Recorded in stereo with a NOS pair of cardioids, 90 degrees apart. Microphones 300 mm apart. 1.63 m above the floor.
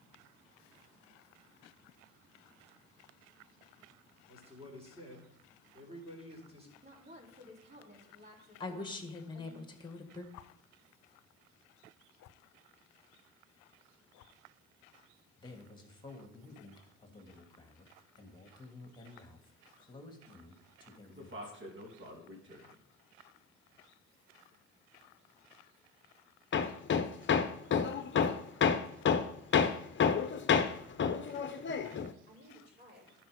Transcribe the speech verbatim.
As to what is said, everybody is dis- Not once did his countenance relax. I wish she had been able to go to Berkeley. There was a forward movement of the little crowd, and Walter and Ralph closed in to their The fox had no thought of returning.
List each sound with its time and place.
4.3 s a man speaking: 20° right, 4.5 m
6.8 s a woman speaking: 35° right, 5 m
8.6 s a woman speaking: 15° left, 1.7 m
10.3 s a whoosh: 65° left, 0.7 m
15.4 s a man speaking: 15° left, 2 m
21.1 s a man speaking: 40° right, 3 m
26.5 s hammering: 40° left, 0.8 m
32.3 s a woman speaking: 35° right, 5.5 m